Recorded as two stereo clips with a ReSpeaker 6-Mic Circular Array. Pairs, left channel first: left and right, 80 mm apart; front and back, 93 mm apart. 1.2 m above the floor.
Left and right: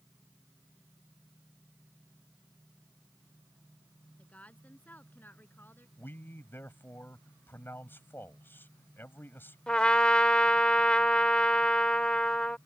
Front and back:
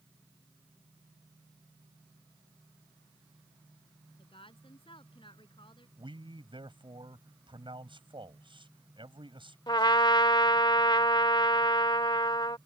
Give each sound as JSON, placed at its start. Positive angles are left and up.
{"t": 4.2, "sound": "a woman speaking", "azimuth_deg": 15}
{"t": 6.0, "sound": "a man speaking", "azimuth_deg": 155}
{"t": 9.7, "sound": "a trumpet", "azimuth_deg": 15}